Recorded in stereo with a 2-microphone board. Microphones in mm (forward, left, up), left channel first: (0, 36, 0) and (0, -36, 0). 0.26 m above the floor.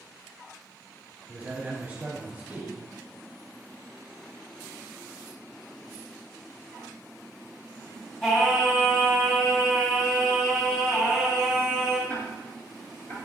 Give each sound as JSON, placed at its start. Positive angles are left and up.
{"t": 1.3, "sound": "a man speaking", "side_deg": -20, "distance_m": 1.3}
{"t": 8.2, "sound": "singing", "side_deg": 10, "distance_m": 1.6}
{"t": 12.1, "sound": "ticking", "side_deg": 25, "distance_m": 1.2}